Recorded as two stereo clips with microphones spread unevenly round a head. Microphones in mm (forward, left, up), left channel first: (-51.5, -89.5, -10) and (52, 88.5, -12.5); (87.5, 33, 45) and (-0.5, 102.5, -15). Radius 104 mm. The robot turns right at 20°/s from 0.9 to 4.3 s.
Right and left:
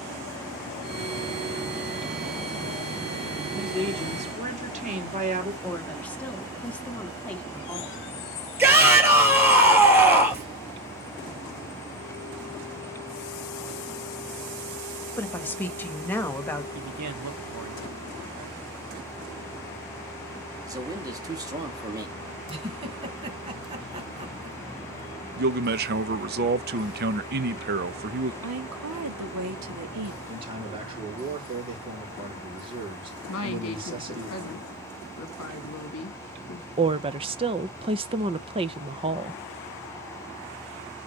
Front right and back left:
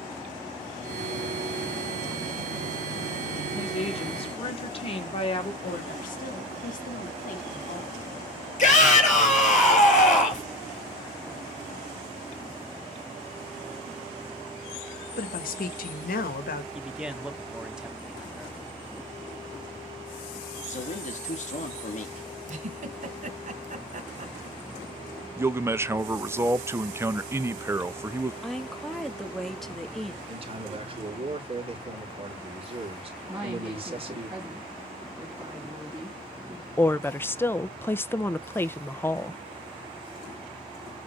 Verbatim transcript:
These agents were entertained by Abbott ordinance. Still, he's still on the plate. Get off! But if I speak to you now about... He began looking more intently. The wind is too strong for me. Gilgamesh, however, resolved to encounter any peril, for he was... I inquired the way to the inn. In time of actual warfare, they form a part of the reserves. My engagement is present. Or, better still, place them on a plate in the hall.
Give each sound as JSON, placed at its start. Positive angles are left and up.
{"t": 3.5, "sound": "a woman speaking", "azimuth_deg": -15, "distance_m": 2.5}
{"t": 5.6, "sound": "a woman speaking", "azimuth_deg": -40, "distance_m": 1.7}
{"t": 8.6, "sound": "a shout", "azimuth_deg": -20, "distance_m": 4.5}
{"t": 15.2, "sound": "a woman speaking", "azimuth_deg": -40, "distance_m": 1.3}
{"t": 16.7, "sound": "a man speaking", "azimuth_deg": 60, "distance_m": 1.8}
{"t": 20.7, "sound": "a man speaking", "azimuth_deg": -15, "distance_m": 1.9}
{"t": 22.5, "sound": "a giggle", "azimuth_deg": 125, "distance_m": 2.5}
{"t": 25.4, "sound": "a man speaking", "azimuth_deg": 95, "distance_m": 0.8}
{"t": 28.4, "sound": "a woman speaking", "azimuth_deg": 55, "distance_m": 1.4}
{"t": 30.3, "sound": "a man speaking", "azimuth_deg": 125, "distance_m": 3.0}
{"t": 33.3, "sound": "a woman speaking", "azimuth_deg": -150, "distance_m": 1.4}
{"t": 36.8, "sound": "a woman speaking", "azimuth_deg": 75, "distance_m": 0.6}